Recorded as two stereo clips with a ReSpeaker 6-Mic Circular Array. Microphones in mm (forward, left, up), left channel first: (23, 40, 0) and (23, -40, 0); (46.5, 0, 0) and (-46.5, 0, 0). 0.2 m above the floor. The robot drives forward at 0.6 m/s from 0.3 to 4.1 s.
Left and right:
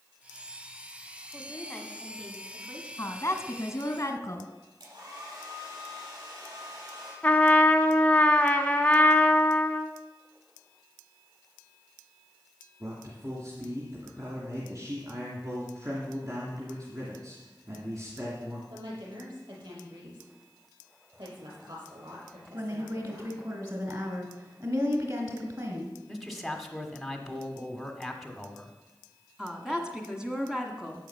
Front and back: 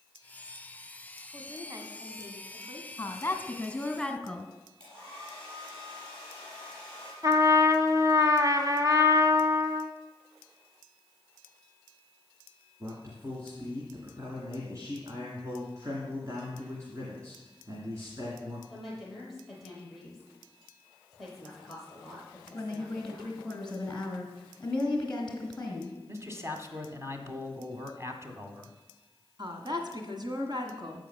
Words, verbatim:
Who do you like enthusiastically? Ah, that's because you're a radical. Brought to full speed, the propeller made the sheet iron hull tremble down to its rivets, and we sped more. For my dinners at Dan Breeze. Plates must cost a lot. When they had waited three quarters of an hour, Amelia began to complain. Mister Sapsworth and I bowl over after over. Ah, that's because you're a radical.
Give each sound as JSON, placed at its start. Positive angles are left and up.
{"t": 1.3, "sound": "a woman speaking", "azimuth_deg": 155, "distance_m": 1.7}
{"t": 3.0, "sound": "a woman speaking", "azimuth_deg": 45, "distance_m": 1.5}
{"t": 4.8, "sound": "a hair dryer", "azimuth_deg": -75, "distance_m": 6.5}
{"t": 7.2, "sound": "a trumpet", "azimuth_deg": 155, "distance_m": 1.0}
{"t": 12.8, "sound": "a man speaking", "azimuth_deg": -130, "distance_m": 2.5}
{"t": 18.7, "sound": "a woman speaking", "azimuth_deg": -90, "distance_m": 5.5}
{"t": 22.5, "sound": "a woman speaking", "azimuth_deg": -75, "distance_m": 2.5}
{"t": 26.1, "sound": "a man speaking", "azimuth_deg": 180, "distance_m": 1.6}
{"t": 29.4, "sound": "a woman speaking", "azimuth_deg": -170, "distance_m": 1.8}